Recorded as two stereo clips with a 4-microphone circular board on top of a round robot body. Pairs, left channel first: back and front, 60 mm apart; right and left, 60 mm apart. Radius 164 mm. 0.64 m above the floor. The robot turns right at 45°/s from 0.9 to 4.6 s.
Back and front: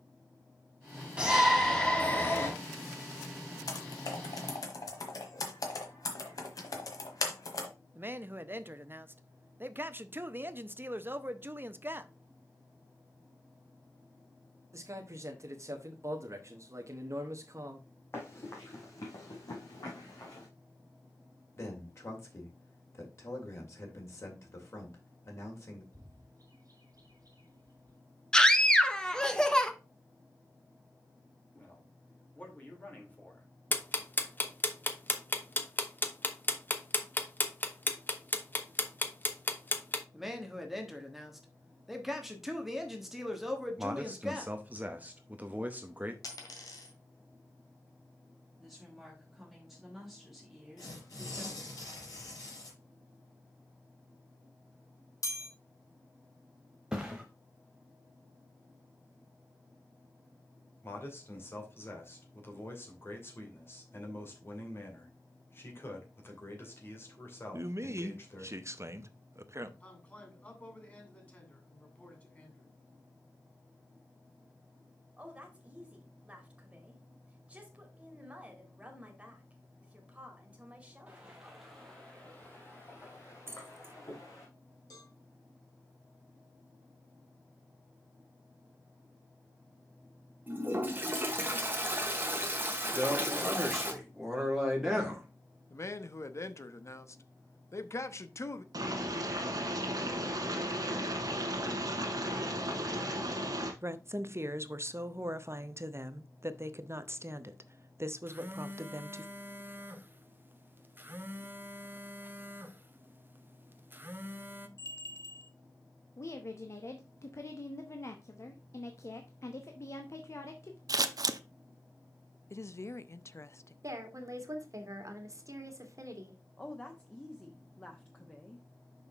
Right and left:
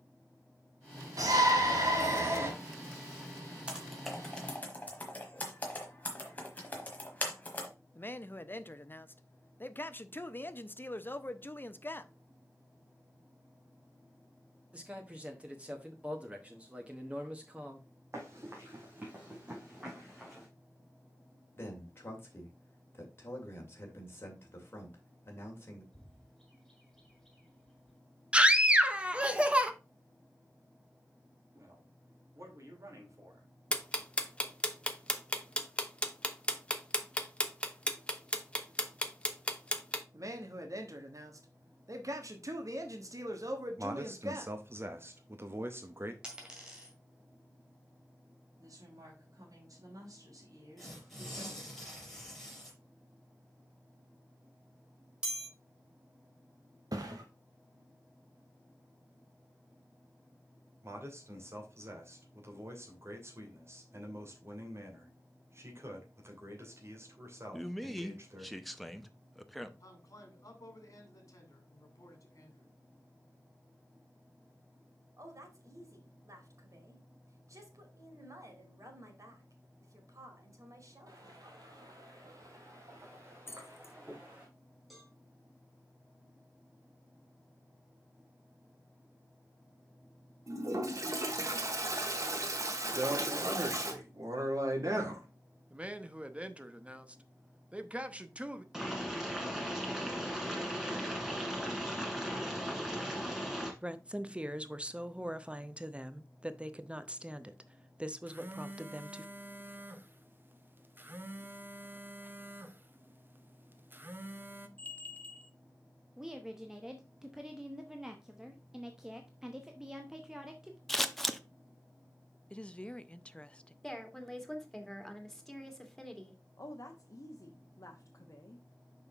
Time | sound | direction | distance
1.2 | a shout | 70° left | 4 m
3.7 | typing on a keyboard | 165° left | 1.2 m
8.0 | a man speaking | 45° right | 0.7 m
14.7 | a man speaking | 25° left | 1.2 m
18.1 | running footsteps | 130° left | 2 m
21.6 | a man speaking | 140° right | 2.5 m
25.9 | a bird | 5° right | 2 m
28.3 | a scream | 125° left | 1.2 m
31.5 | a man speaking | 120° left | 3.5 m
33.7 | ticking | 150° right | 1.3 m
40.1 | a man speaking | 85° left | 1.4 m
43.8 | a man speaking | 60° left | 1.0 m
46.2 | a dropped coin | 165° left | 1.8 m
48.6 | a woman speaking | 90° left | 2.5 m
50.8 | tearing paper | straight behind | 4.5 m
55.2 | a chime | 165° left | 5 m
56.9 | a thud | 80° left | 0.6 m
60.8 | a man speaking | 130° left | 2.5 m
67.5 | a man speaking | straight ahead | 1.0 m
69.8 | a man speaking | 115° right | 2.5 m
75.2 | a woman speaking | 70° left | 2.5 m
81.1 | footsteps | 70° left | 1.5 m
83.5 | keys jangling | 45° right | 1.3 m
84.9 | a cowbell | straight behind | 2.5 m
90.5 | a toilet flushing | 60° left | 1.5 m
92.9 | a man speaking | 85° left | 1.8 m
95.7 | a man speaking | 155° left | 0.9 m
98.7 | boiling | 5° left | 1.2 m
103.8 | a woman speaking | 25° left | 0.9 m
108.3 | a phone buzzing | 45° left | 1.1 m
114.8 | a bell | 150° right | 0.8 m
116.2 | a woman speaking | 165° left | 1.1 m
120.9 | scissors | 5° right | 0.6 m
122.5 | a woman speaking | 155° right | 0.6 m
123.8 | a woman speaking | 10° right | 2 m
126.6 | a woman speaking | 110° right | 1.1 m